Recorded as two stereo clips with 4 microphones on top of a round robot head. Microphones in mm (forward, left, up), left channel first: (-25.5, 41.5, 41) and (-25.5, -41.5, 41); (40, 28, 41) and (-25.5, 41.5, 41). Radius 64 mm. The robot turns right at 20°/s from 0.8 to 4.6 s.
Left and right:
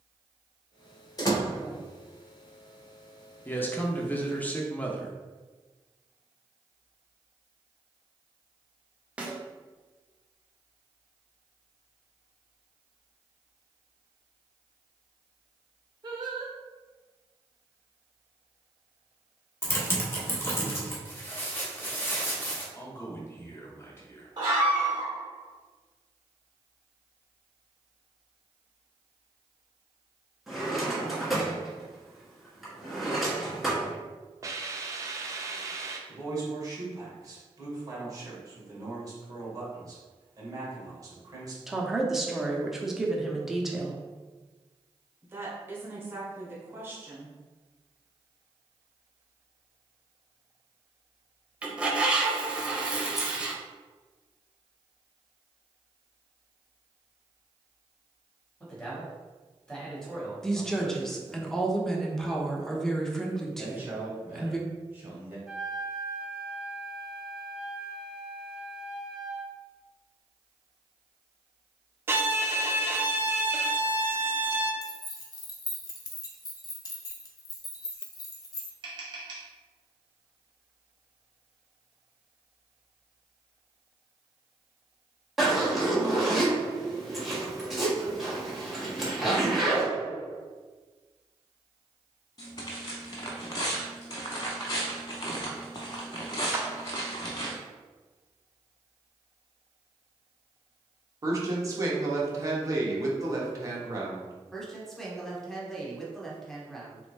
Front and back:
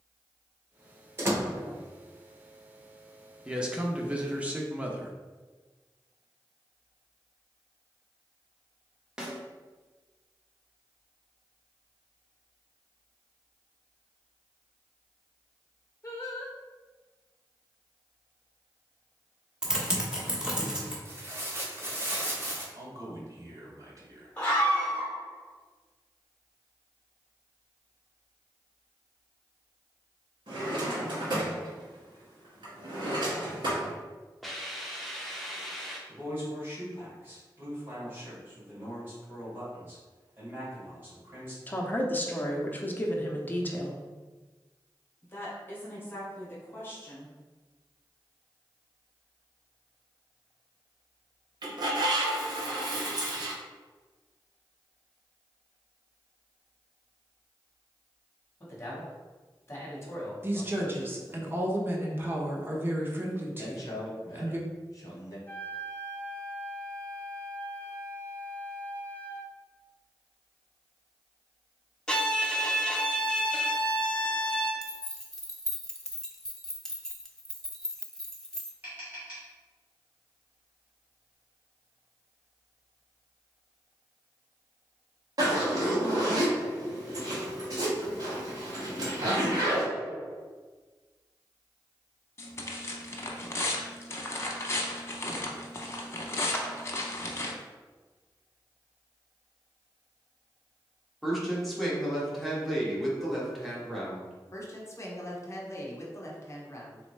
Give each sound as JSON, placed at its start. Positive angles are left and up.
{"t": 1.2, "sound": "a door slam", "azimuth_deg": 120, "distance_m": 1.7}
{"t": 3.5, "sound": "a man speaking", "azimuth_deg": 110, "distance_m": 0.7}
{"t": 9.2, "sound": "a snare drum", "azimuth_deg": -135, "distance_m": 1.1}
{"t": 16.0, "sound": "singing", "azimuth_deg": -60, "distance_m": 0.9}
{"t": 19.6, "sound": "typing on a keyboard", "azimuth_deg": 100, "distance_m": 1.4}
{"t": 21.1, "sound": "tearing paper", "azimuth_deg": 145, "distance_m": 1.4}
{"t": 22.8, "sound": "a man speaking", "azimuth_deg": 150, "distance_m": 1.7}
{"t": 24.4, "sound": "a scream", "azimuth_deg": -80, "distance_m": 1.8}
{"t": 30.5, "sound": "a drawer", "azimuth_deg": 180, "distance_m": 1.7}
{"t": 34.4, "sound": "a hiss", "azimuth_deg": -100, "distance_m": 0.7}
{"t": 36.1, "sound": "a man speaking", "azimuth_deg": -130, "distance_m": 1.8}
{"t": 41.7, "sound": "a woman speaking", "azimuth_deg": -10, "distance_m": 0.7}
{"t": 45.2, "sound": "a woman speaking", "azimuth_deg": -45, "distance_m": 1.3}
{"t": 51.6, "sound": "a bird", "azimuth_deg": -165, "distance_m": 0.8}
{"t": 53.2, "sound": "keys jangling", "azimuth_deg": 180, "distance_m": 1.7}
{"t": 58.6, "sound": "a man speaking", "azimuth_deg": 10, "distance_m": 1.3}
{"t": 60.4, "sound": "a woman speaking", "azimuth_deg": 170, "distance_m": 0.9}
{"t": 63.6, "sound": "a man speaking", "azimuth_deg": -35, "distance_m": 1.2}
{"t": 65.5, "sound": "a flute", "azimuth_deg": -10, "distance_m": 0.8}
{"t": 72.1, "sound": "a violin", "azimuth_deg": -75, "distance_m": 0.6}
{"t": 74.8, "sound": "keys jangling", "azimuth_deg": 70, "distance_m": 0.8}
{"t": 78.8, "sound": "tapping", "azimuth_deg": -120, "distance_m": 1.6}
{"t": 85.4, "sound": "a zipper", "azimuth_deg": 180, "distance_m": 1.9}
{"t": 92.4, "sound": "tearing paper", "azimuth_deg": 35, "distance_m": 0.6}
{"t": 96.5, "sound": "a clap", "azimuth_deg": -55, "distance_m": 0.7}
{"t": 101.2, "sound": "a woman speaking", "azimuth_deg": -100, "distance_m": 1.2}
{"t": 104.5, "sound": "a woman speaking", "azimuth_deg": 5, "distance_m": 1.1}